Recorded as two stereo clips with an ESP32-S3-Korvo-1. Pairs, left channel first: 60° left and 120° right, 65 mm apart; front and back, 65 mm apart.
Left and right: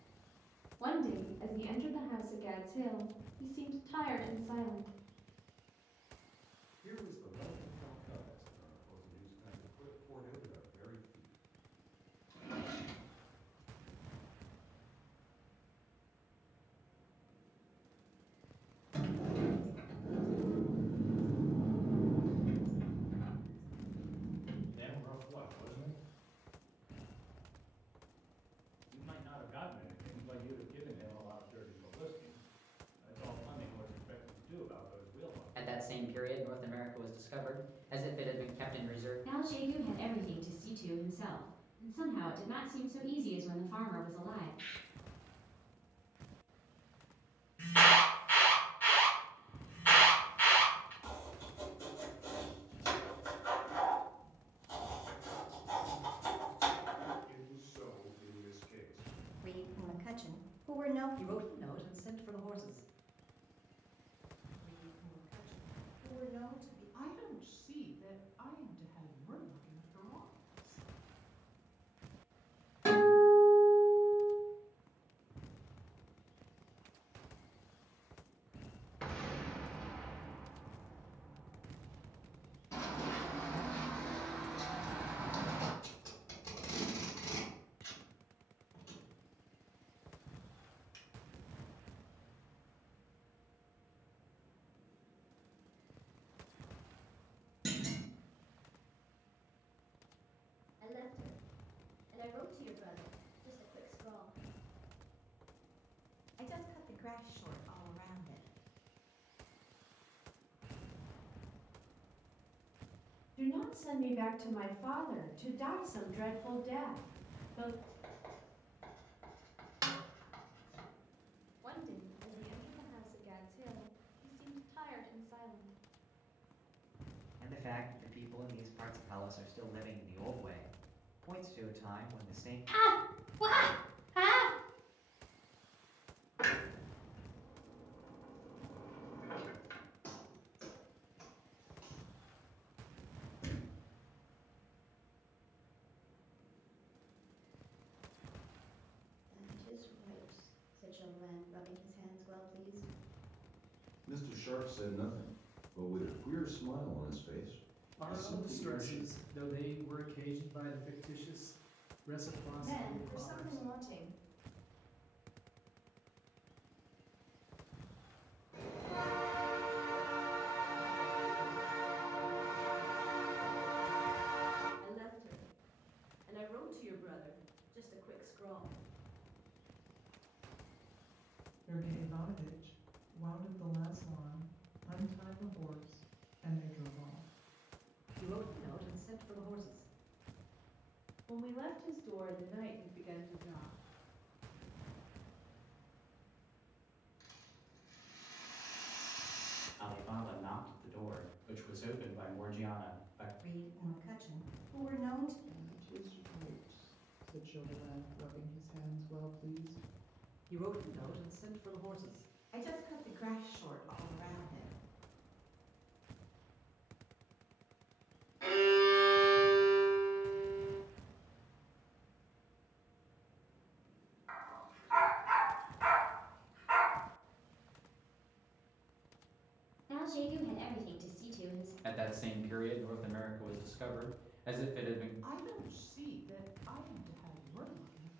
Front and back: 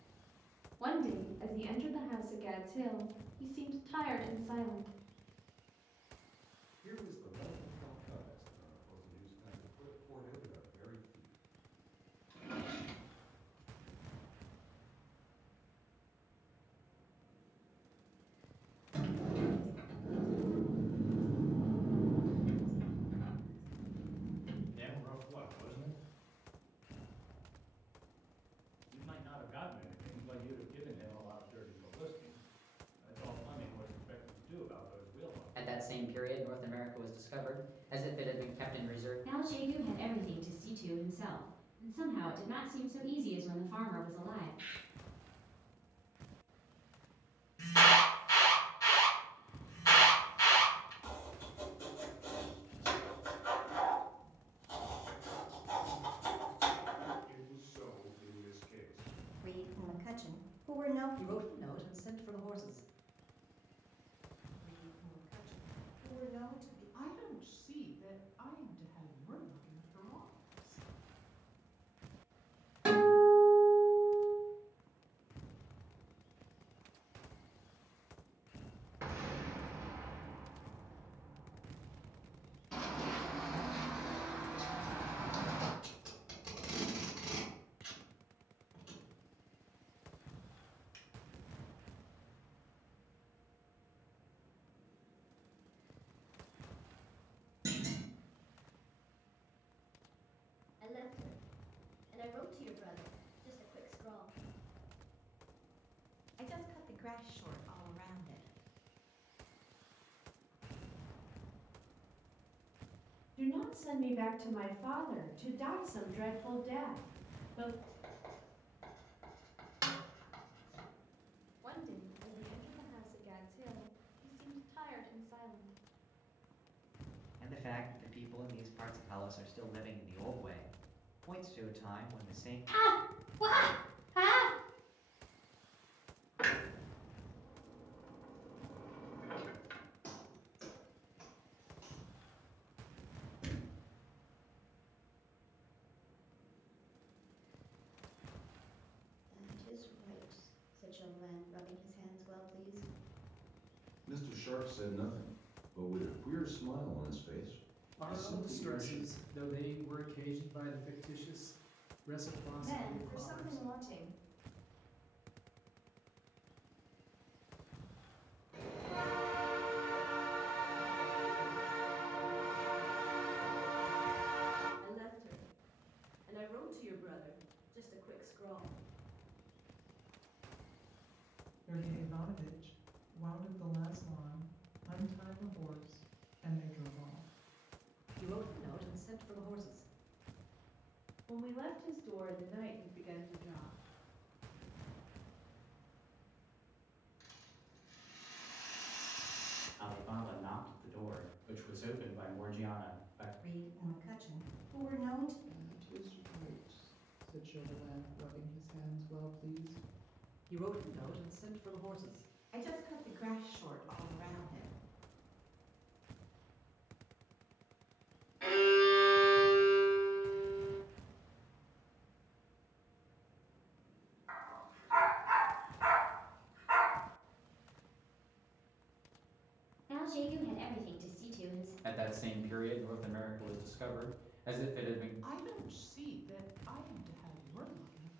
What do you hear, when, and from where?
0.8 s a woman speaking: 90° left, 1.4 m
6.8 s a man speaking: 105° left, 1.7 m
12.3 s a drawer: 60° left, 1.0 m
18.9 s a sliding door: 125° left, 1.0 m
24.8 s a man speaking: 70° left, 1.1 m
28.9 s a man speaking: 95° right, 1.0 m
35.5 s a man speaking: 160° right, 0.7 m
39.2 s a woman speaking: 120° left, 1.8 m
44.6 s a bird: 130° left, 0.5 m
47.6 s an alarm: 5° left, 0.8 m
51.0 s chopping: 40° left, 1.3 m
57.3 s a man speaking: 65° left, 1.3 m
59.4 s a woman speaking: 170° left, 0.6 m
61.2 s a man speaking: 5° right, 0.6 m
64.6 s a woman speaking: 75° right, 0.8 m
66.9 s a woman speaking: 15° left, 0.5 m
72.8 s a guitar: 105° left, 1.7 m
79.0 s an explosion: 135° left, 0.6 m
82.7 s running footsteps: 75° left, 1.2 m; by 85.7 s 155° right, 1.1 m
85.8 s tape being pulled: 105° left, 1.2 m
90.9 s a finger snap: 45° left, 0.9 m
97.7 s a clunk: 150° left, 0.7 m
100.8 s a woman speaking: 95° right, 0.6 m
106.4 s a woman speaking: 75° left, 0.6 m
113.4 s a woman speaking: 130° left, 1.3 m
117.8 s writing: 10° left, 1.0 m
119.8 s a snare drum: 150° right, 0.5 m
121.6 s a woman speaking: 150° right, 0.6 m
127.4 s a man speaking: 75° right, 0.7 m
132.7 s a scream: 15° right, 0.7 m
136.4 s a clunk: 60° left, 0.6 m
140.0 s footsteps: 30° left, 0.9 m; by 142.0 s 170° right, 1.0 m
143.4 s a thud: 105° left, 0.5 m
149.3 s a woman speaking: 70° right, 0.7 m
154.1 s a man speaking: 85° left, 1.6 m
158.0 s a man speaking: 20° left, 0.7 m
162.6 s a woman speaking: 45° left, 1.4 m
168.5 s a bell: 70° left, 0.7 m
174.8 s a woman speaking: 165° right, 0.8 m
181.7 s a woman speaking: 75° left, 0.9 m
188.2 s a man speaking: 95° right, 0.6 m
191.3 s a woman speaking: 150° left, 0.7 m
197.2 s a rattle: 35° left, 0.6 m
199.8 s a man speaking: 130° left, 1.3 m
203.4 s a woman speaking: 120° left, 1.7 m
205.5 s a woman speaking: 90° left, 0.9 m
210.5 s a man speaking: 125° right, 0.7 m
212.5 s a woman speaking: 105° left, 1.3 m
218.4 s a violin: 70° left, 1.5 m
224.3 s a dog barking: 155° left, 0.8 m
229.9 s a woman speaking: 55° left, 1.6 m
231.8 s a man speaking: 170° left, 0.5 m
235.2 s a woman speaking: 95° right, 0.6 m